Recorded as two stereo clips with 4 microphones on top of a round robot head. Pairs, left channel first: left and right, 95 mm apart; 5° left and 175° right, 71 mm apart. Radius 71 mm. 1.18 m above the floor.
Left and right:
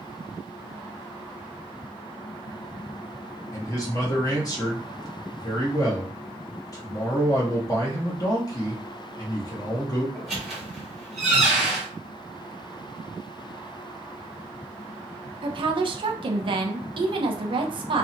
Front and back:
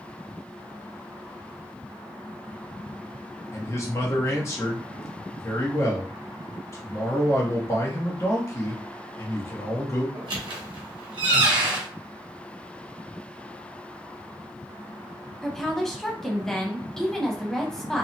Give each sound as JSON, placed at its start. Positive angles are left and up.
{"t": 3.5, "sound": "a man speaking", "azimuth_deg": 45, "distance_m": 1.0}
{"t": 10.2, "sound": "a squeak", "azimuth_deg": 180, "distance_m": 0.8}
{"t": 15.4, "sound": "a woman speaking", "azimuth_deg": -80, "distance_m": 0.6}